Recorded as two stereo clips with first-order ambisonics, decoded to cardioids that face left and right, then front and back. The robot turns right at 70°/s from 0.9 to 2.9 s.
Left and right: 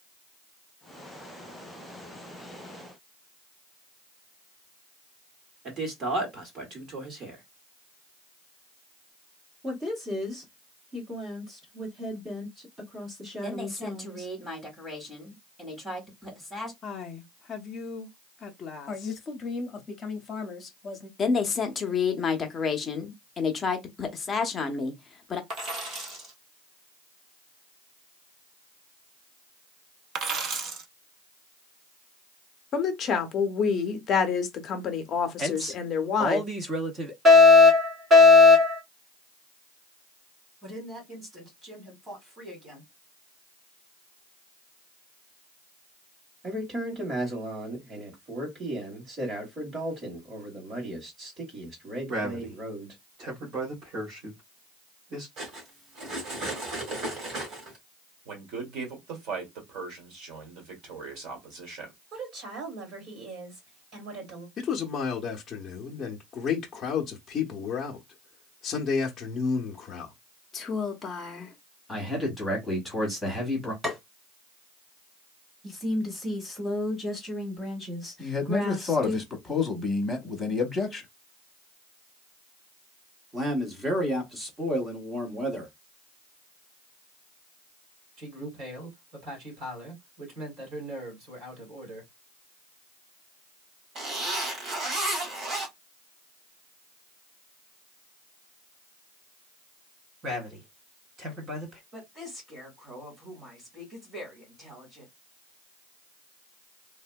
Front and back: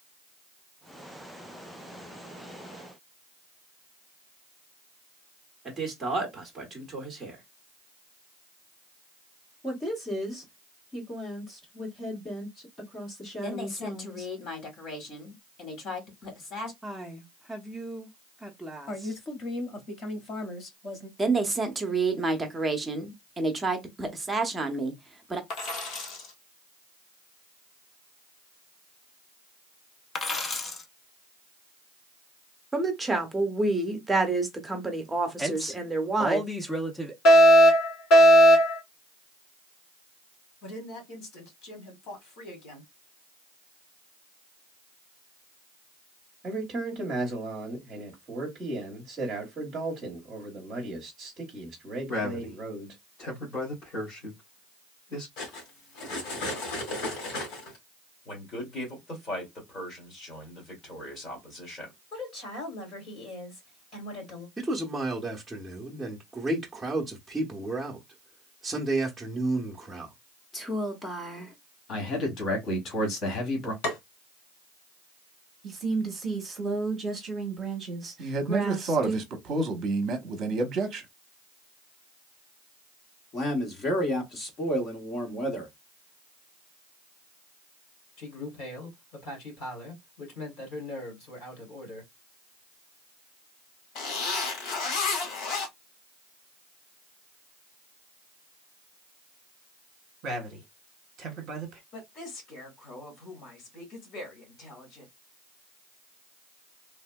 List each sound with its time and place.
5.7 s a man speaking: 110° right, 1.3 m
9.6 s a woman speaking: 40° right, 1.1 m
13.4 s a woman speaking: 15° right, 1.5 m
16.8 s a woman speaking: 105° left, 0.6 m
18.9 s a woman speaking: 35° left, 0.8 m
21.2 s a woman speaking: 125° left, 0.6 m
25.5 s a dropped coin: 40° right, 1.2 m
30.1 s a dropped coin: 60° right, 0.6 m
32.7 s a woman speaking: 105° left, 0.7 m
35.4 s a man speaking: 65° right, 0.7 m
37.2 s a fire alarm: 20° right, 2.5 m
40.6 s a woman speaking: 15° right, 1.6 m
46.4 s a man speaking: 140° right, 1.3 m
52.1 s a man speaking: 50° right, 1.9 m
55.4 s cutlery clinking: 40° right, 1.6 m
58.2 s a man speaking: 65° right, 1.7 m
62.1 s a woman speaking: 50° right, 2.5 m
64.6 s a man speaking: 105° left, 0.6 m
70.5 s a woman speaking: 45° left, 0.6 m
71.9 s a man speaking: straight ahead, 1.2 m
73.8 s tapping: 10° right, 1.4 m
75.6 s a woman speaking: 160° left, 1.2 m
78.2 s a man speaking: 170° left, 0.8 m
83.3 s a man speaking: 30° right, 0.9 m
88.2 s a man speaking: 40° right, 2.5 m
94.0 s a zipper: 35° right, 1.3 m
100.2 s a man speaking: 145° right, 1.5 m
101.9 s a woman speaking: 25° right, 1.7 m